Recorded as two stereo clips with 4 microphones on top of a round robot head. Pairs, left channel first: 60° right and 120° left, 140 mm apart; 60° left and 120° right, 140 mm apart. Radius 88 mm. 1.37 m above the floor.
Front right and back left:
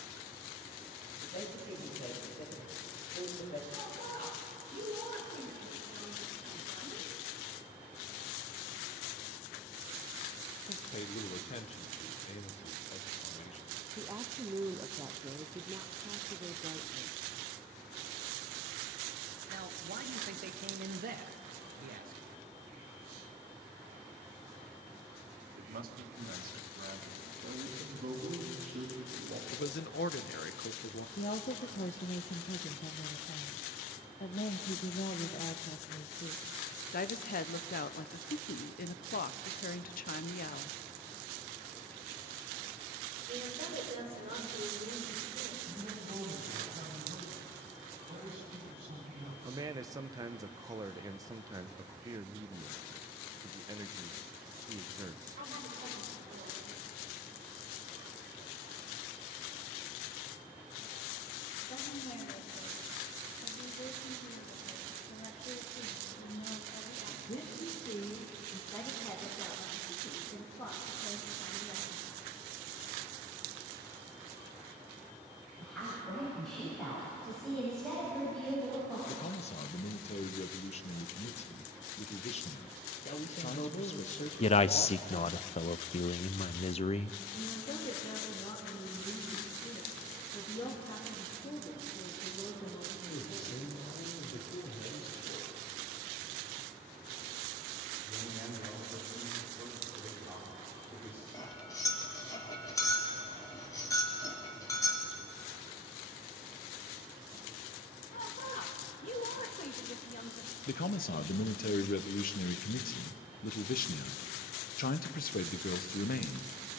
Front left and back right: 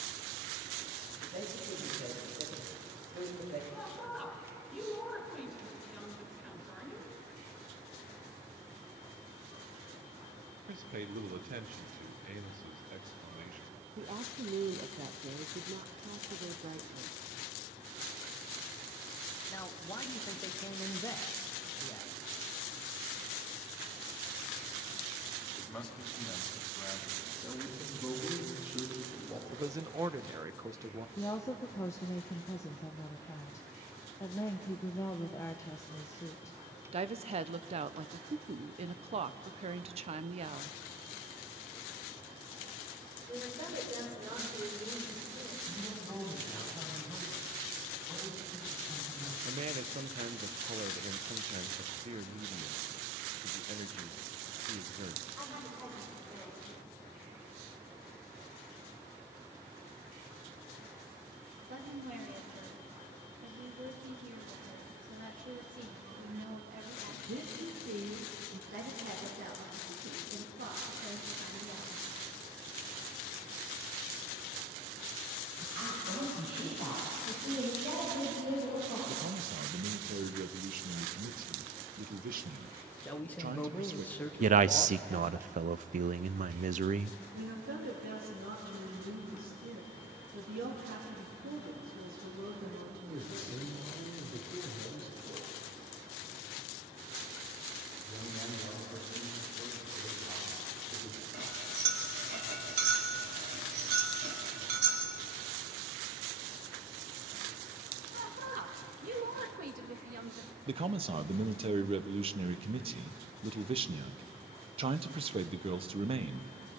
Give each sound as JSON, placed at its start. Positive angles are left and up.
{"t": 1.2, "sound": "a man speaking", "azimuth_deg": -95, "distance_m": 8.0}
{"t": 3.7, "sound": "a woman speaking", "azimuth_deg": 150, "distance_m": 5.0}
{"t": 10.7, "sound": "a man speaking", "azimuth_deg": -100, "distance_m": 1.0}
{"t": 14.0, "sound": "a woman speaking", "azimuth_deg": -165, "distance_m": 0.6}
{"t": 19.5, "sound": "a man speaking", "azimuth_deg": 125, "distance_m": 1.2}
{"t": 25.6, "sound": "a man speaking", "azimuth_deg": 140, "distance_m": 2.0}
{"t": 27.4, "sound": "a man speaking", "azimuth_deg": 160, "distance_m": 3.0}
{"t": 29.5, "sound": "a man speaking", "azimuth_deg": -55, "distance_m": 0.7}
{"t": 31.2, "sound": "a woman speaking", "azimuth_deg": -15, "distance_m": 0.7}
{"t": 36.9, "sound": "a woman speaking", "azimuth_deg": -75, "distance_m": 0.7}
{"t": 43.3, "sound": "a woman speaking", "azimuth_deg": 175, "distance_m": 5.0}
{"t": 45.7, "sound": "a man speaking", "azimuth_deg": 165, "distance_m": 10.0}
{"t": 49.5, "sound": "a man speaking", "azimuth_deg": -170, "distance_m": 0.7}
{"t": 55.4, "sound": "a woman speaking", "azimuth_deg": 165, "distance_m": 7.0}
{"t": 61.7, "sound": "a woman speaking", "azimuth_deg": -95, "distance_m": 3.0}
{"t": 67.0, "sound": "a woman speaking", "azimuth_deg": -110, "distance_m": 2.5}
{"t": 68.7, "sound": "a woman speaking", "azimuth_deg": -130, "distance_m": 3.0}
{"t": 75.6, "sound": "a woman speaking", "azimuth_deg": -145, "distance_m": 8.5}
{"t": 79.1, "sound": "a man speaking", "azimuth_deg": -100, "distance_m": 0.9}
{"t": 83.0, "sound": "a man speaking", "azimuth_deg": -20, "distance_m": 1.8}
{"t": 84.4, "sound": "a man speaking", "azimuth_deg": -100, "distance_m": 0.5}
{"t": 87.3, "sound": "a woman speaking", "azimuth_deg": -120, "distance_m": 3.0}
{"t": 93.1, "sound": "a man speaking", "azimuth_deg": -65, "distance_m": 5.5}
{"t": 98.0, "sound": "a man speaking", "azimuth_deg": -165, "distance_m": 5.0}
{"t": 101.3, "sound": "cutlery clinking", "azimuth_deg": -125, "distance_m": 2.0}
{"t": 108.1, "sound": "a woman speaking", "azimuth_deg": -95, "distance_m": 1.7}
{"t": 110.7, "sound": "a man speaking", "azimuth_deg": -70, "distance_m": 0.8}